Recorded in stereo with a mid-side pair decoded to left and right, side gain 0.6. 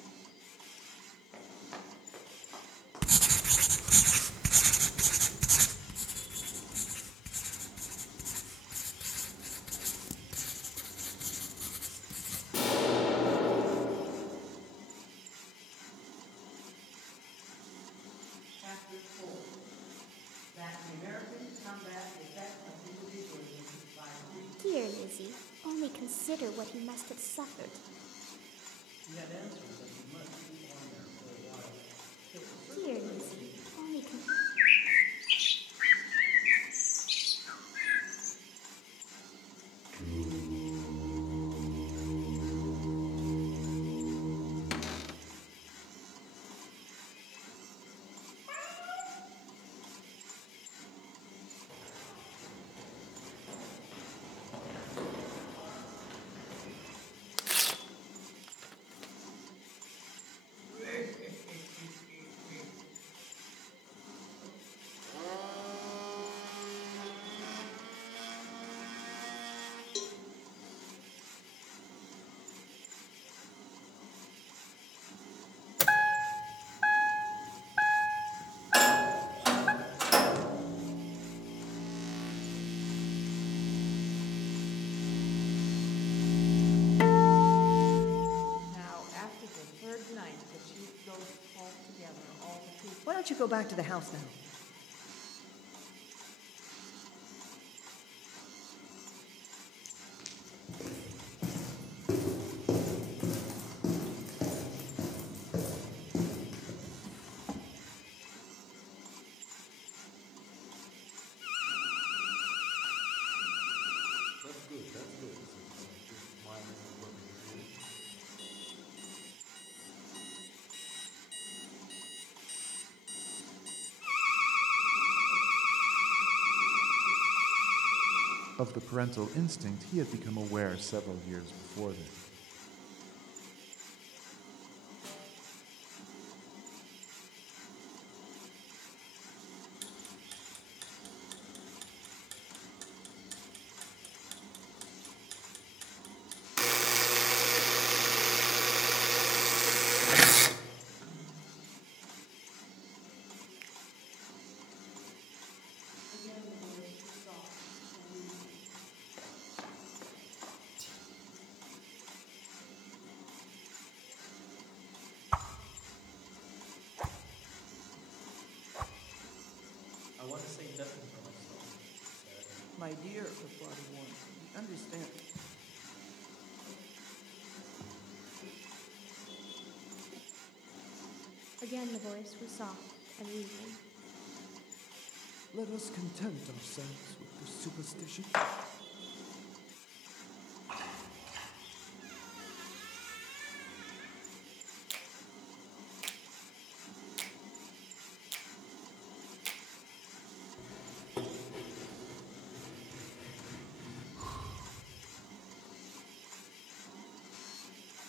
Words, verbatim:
Dear Lizzie, only consider what he must have suffered. He had answered that he must be on there for a while. Dear Lizzie, only consider... Why don't you go back to the house now? That's good, that's good. Just smiling and working through. Of the parental instinct he had become aware several years before this. I want to say nothing for myself. My dear Father One, you understand. Again the voice was soft and weeping. Let us content ourselves with the superstition.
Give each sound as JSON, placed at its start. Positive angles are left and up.
{"t": 1.3, "sound": "running footsteps", "azimuth_deg": -15, "distance_m": 8.5}
{"t": 3.0, "sound": "writing", "azimuth_deg": -30, "distance_m": 0.7}
{"t": 5.9, "sound": "writing", "azimuth_deg": 20, "distance_m": 1.4}
{"t": 12.5, "sound": "an explosion", "azimuth_deg": 35, "distance_m": 4.0}
{"t": 18.6, "sound": "a man speaking", "azimuth_deg": -35, "distance_m": 8.5}
{"t": 24.6, "sound": "a woman speaking", "azimuth_deg": -70, "distance_m": 0.5}
{"t": 29.1, "sound": "a woman speaking", "azimuth_deg": 10, "distance_m": 7.5}
{"t": 32.7, "sound": "a woman speaking", "azimuth_deg": 60, "distance_m": 1.5}
{"t": 34.3, "sound": "a bird", "azimuth_deg": 65, "distance_m": 1.0}
{"t": 39.9, "sound": "singing", "azimuth_deg": -25, "distance_m": 5.5}
{"t": 44.7, "sound": "a cupboard door", "azimuth_deg": 40, "distance_m": 1.0}
{"t": 48.5, "sound": "a cat meowing", "azimuth_deg": 65, "distance_m": 4.5}
{"t": 51.7, "sound": "running footsteps", "azimuth_deg": 10, "distance_m": 7.0}
{"t": 57.4, "sound": "tearing paper", "azimuth_deg": -10, "distance_m": 0.7}
{"t": 60.7, "sound": "laughter", "azimuth_deg": -30, "distance_m": 5.5}
{"t": 65.0, "sound": "a blender", "azimuth_deg": -65, "distance_m": 1.2}
{"t": 70.0, "sound": "a cowbell", "azimuth_deg": 35, "distance_m": 1.3}
{"t": 75.8, "sound": "a chime", "azimuth_deg": 5, "distance_m": 1.2}
{"t": 78.7, "sound": "a rattle", "azimuth_deg": -15, "distance_m": 3.0}
{"t": 80.3, "sound": "a microwave", "azimuth_deg": -25, "distance_m": 3.5}
{"t": 87.0, "sound": "a guitar", "azimuth_deg": 55, "distance_m": 0.6}
{"t": 88.7, "sound": "a woman speaking", "azimuth_deg": 25, "distance_m": 2.0}
{"t": 93.1, "sound": "a man speaking", "azimuth_deg": 60, "distance_m": 0.9}
{"t": 99.8, "sound": "footsteps", "azimuth_deg": 20, "distance_m": 4.5}
{"t": 106.8, "sound": "a drawer", "azimuth_deg": -5, "distance_m": 1.4}
{"t": 111.4, "sound": "an alarm", "azimuth_deg": 65, "distance_m": 1.2}
{"t": 114.4, "sound": "a man speaking", "azimuth_deg": -25, "distance_m": 3.0}
{"t": 117.8, "sound": "an alarm clock", "azimuth_deg": 5, "distance_m": 1.9}
{"t": 124.0, "sound": "an alarm", "azimuth_deg": 25, "distance_m": 8.0}
{"t": 128.6, "sound": "a man speaking", "azimuth_deg": -55, "distance_m": 0.6}
{"t": 135.0, "sound": "a snare drum", "azimuth_deg": 0, "distance_m": 4.0}
{"t": 139.8, "sound": "ticking", "azimuth_deg": -50, "distance_m": 2.5}
{"t": 146.6, "sound": "a buzzer", "azimuth_deg": -20, "distance_m": 0.7}
{"t": 151.0, "sound": "a snare drum", "azimuth_deg": 0, "distance_m": 4.0}
{"t": 153.6, "sound": "a finger snap", "azimuth_deg": -65, "distance_m": 0.6}
{"t": 156.1, "sound": "a woman speaking", "azimuth_deg": 40, "distance_m": 4.0}
{"t": 159.2, "sound": "running footsteps", "azimuth_deg": 50, "distance_m": 6.0}
{"t": 160.8, "sound": "whispering", "azimuth_deg": -35, "distance_m": 4.0}
{"t": 165.3, "sound": "a whoosh", "azimuth_deg": -20, "distance_m": 0.7}
{"t": 170.2, "sound": "a man speaking", "azimuth_deg": -45, "distance_m": 2.5}
{"t": 172.8, "sound": "a woman speaking", "azimuth_deg": -50, "distance_m": 1.2}
{"t": 175.2, "sound": "a splash", "azimuth_deg": -10, "distance_m": 1.4}
{"t": 181.6, "sound": "a woman speaking", "azimuth_deg": 0, "distance_m": 1.3}
{"t": 185.5, "sound": "a man speaking", "azimuth_deg": 30, "distance_m": 1.1}
{"t": 188.3, "sound": "a gunshot", "azimuth_deg": 40, "distance_m": 0.7}
{"t": 190.7, "sound": "chewing", "azimuth_deg": -65, "distance_m": 4.0}
{"t": 192.0, "sound": "a squeak", "azimuth_deg": -65, "distance_m": 2.5}
{"t": 194.9, "sound": "a finger snap", "azimuth_deg": -35, "distance_m": 0.6}
{"t": 200.6, "sound": "cutlery clinking", "azimuth_deg": 20, "distance_m": 3.0}
{"t": 204.2, "sound": "breathing", "azimuth_deg": -20, "distance_m": 2.0}